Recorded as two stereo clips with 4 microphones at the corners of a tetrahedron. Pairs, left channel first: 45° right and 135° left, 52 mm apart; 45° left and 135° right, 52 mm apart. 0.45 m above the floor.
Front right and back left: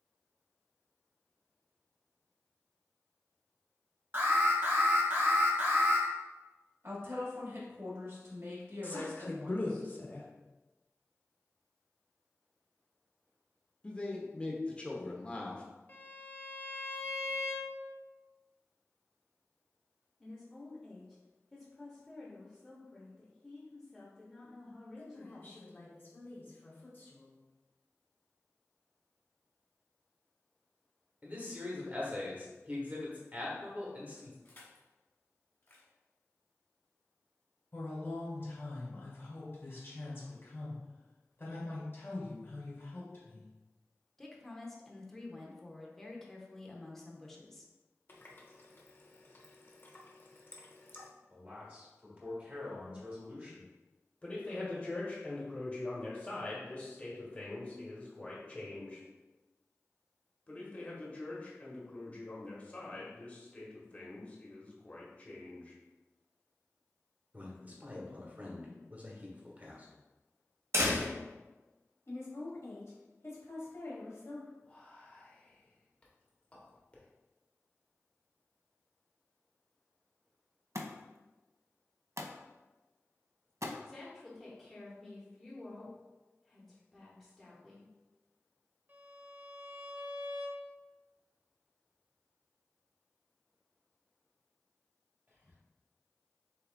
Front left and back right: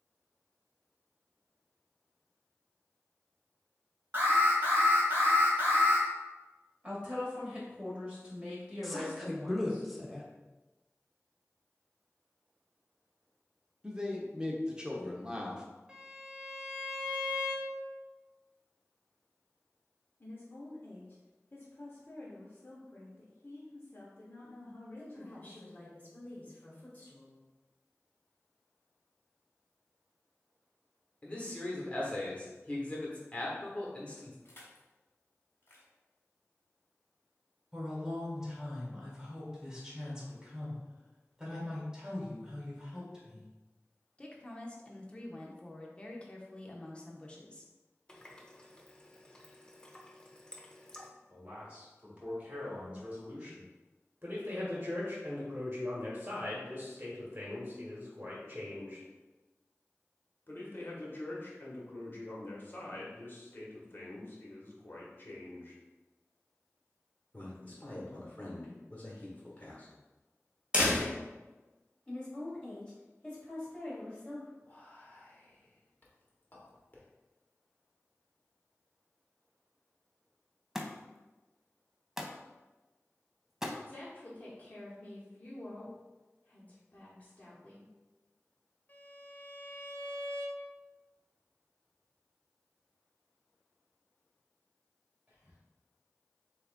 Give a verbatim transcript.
I'll telephone headquarters to make the arrest at once. Good, Sam. Do they make the children laugh? In his old age, his prosperity was so great that he himself did not know how rich to Perhaps she would like this valise for a footstool. In this series of essays, he exhibits admirable instances. For a long time, I've hoped this chance would come, that I might tell you how you've helped me. Dick promised, and the three went forward very carefully among some bushes. Alas, for poor Caroline's resolution. But if they have the church and the clergy on their side, this state of things is quite changed. But if they have the church and the clergy on their side, this state of things is quite changed. Well, to spy upon a friend was a hateful task. In his old age, his prosperity was so wide open. Zach will take care of me if you won't, answered Bag stoutly.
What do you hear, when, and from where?
4.1 s an alarm: 175° left, 1.5 m
6.8 s a woman speaking: 160° left, 2.0 m
8.8 s a woman speaking: 45° right, 0.8 m
13.8 s a man speaking: 80° right, 0.8 m
15.9 s a violin: 70° right, 0.9 m
20.2 s a woman speaking: 30° left, 0.9 m
24.9 s a woman speaking: 5° right, 1.9 m
31.2 s a man speaking: 95° left, 1.1 m
34.5 s crushing: straight ahead, 1.5 m
37.7 s a woman speaking: 60° right, 1.7 m
44.2 s a woman speaking: 30° left, 0.7 m
48.1 s a running tap: 20° right, 0.6 m
51.3 s a man speaking: 175° left, 1.6 m
54.2 s a man speaking: 100° right, 1.3 m
60.5 s a man speaking: 10° left, 1.3 m
67.3 s a man speaking: 100° left, 1.2 m
70.7 s a door slam: 155° left, 1.3 m
72.1 s a woman speaking: 20° right, 1.9 m
74.6 s whispering: 10° left, 1.3 m
80.8 s a thud: 145° left, 0.6 m
83.9 s a woman speaking: 40° left, 1.3 m
88.9 s a violin: 95° left, 0.7 m
95.3 s whispering: 160° left, 2 m